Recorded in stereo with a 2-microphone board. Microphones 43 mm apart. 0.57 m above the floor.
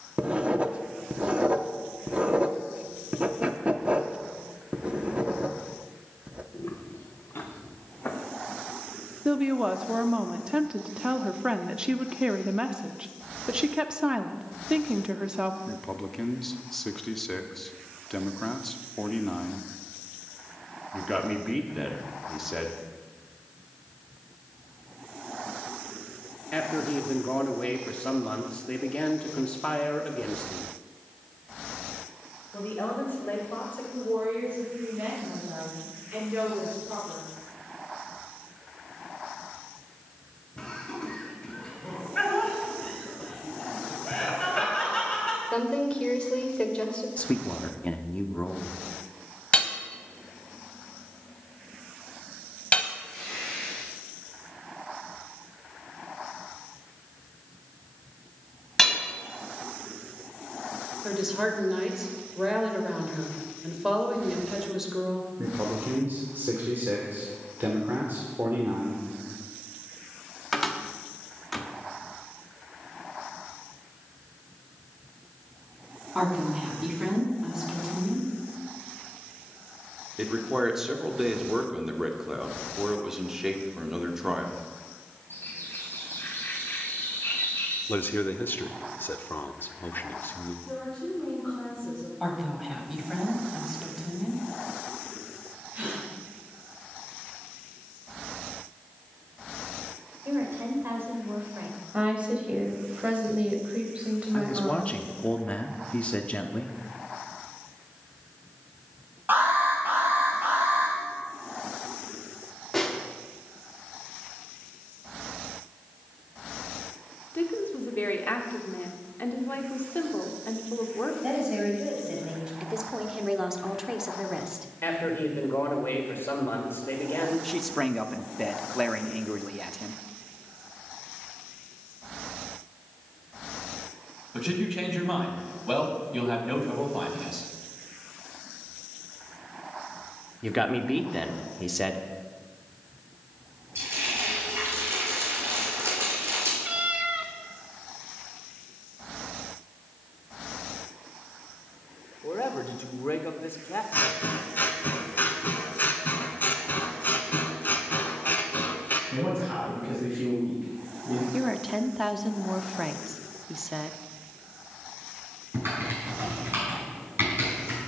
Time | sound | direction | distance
0.2 | writing | 30° right (ahead or behind) | 0.7 m
6.5 | footsteps | 75° left (ahead or behind) | 2.0 m
9.2 | a woman speaking | 20° right (ahead or behind) | 0.6 m
15.7 | a man speaking | 5° left (ahead or behind) | 0.9 m
20.9 | a man speaking | 5° right (ahead or behind) | 1.3 m
26.5 | a man speaking | 25° left (ahead or behind) | 0.9 m
32.5 | a woman speaking | 50° left (ahead or behind) | 3 m
33.9 | a woman speaking | 45° right (ahead or behind) | 7 m
40.6 | laughter | 15° left (ahead or behind) | 2.5 m
45.5 | a woman speaking | 25° left (ahead or behind) | 1.8 m
47.2 | a man speaking | 30° left (ahead or behind) | 0.9 m
49.5 | hammering | 30° left (ahead or behind) | 1.0 m
53.1 | tearing paper | 15° left (ahead or behind) | 5.5 m
58.8 | hammering | 5° left (ahead or behind) | 2.5 m
61.0 | a woman speaking | 5° right (ahead or behind) | 2 m
65.4 | a man speaking | 55° right (ahead or behind) | 1.7 m
70.5 | a cupboard door | centre (ahead or behind) | 1.1 m
76.2 | a woman speaking | 20° right (ahead or behind) | 5.5 m
80.2 | a man speaking | 10° right (ahead or behind) | 1.3 m
85.3 | a bird | 60° left (ahead or behind) | 3 m
87.9 | a man speaking | 55° left (ahead or behind) | 0.9 m
90.7 | a woman speaking | 15° left (ahead or behind) | 4.5 m
92.2 | a woman speaking | 5° right (ahead or behind) | 3 m
95.7 | a gasp | 45° right (ahead or behind) | 4 m
100.2 | a woman speaking | 65° right (ahead or behind) | 2.5 m
101.9 | a woman speaking | 30° right (ahead or behind) | 2.5 m
104.3 | a man speaking | 30° left (ahead or behind) | 0.8 m
109.3 | an alarm | 55° right (ahead or behind) | 4 m
112.7 | a snare drum | 5° left (ahead or behind) | 1.2 m
117.3 | a woman speaking | 50° left (ahead or behind) | 1.4 m
121.2 | a woman speaking | 20° right (ahead or behind) | 4 m
122.6 | a woman speaking | 15° right (ahead or behind) | 1.2 m
124.8 | a man speaking | 60° left (ahead or behind) | 2.5 m
127.4 | a man speaking | centre (ahead or behind) | 0.7 m
134.3 | a man speaking | 15° right (ahead or behind) | 3 m
140.4 | a man speaking | centre (ahead or behind) | 1.1 m
143.8 | frying | 80° right | 6 m
146.6 | a cat meowing | 30° right (ahead or behind) | 1.0 m
152.2 | a man speaking | 60° left (ahead or behind) | 1.3 m
153.9 | scissors | 45° left (ahead or behind) | 1.3 m
159.1 | a man speaking | 35° right (ahead or behind) | 4 m
161.3 | a woman speaking | 5° right (ahead or behind) | 0.6 m
165.5 | typing on a keyboard | 60° right (ahead or behind) | 6 m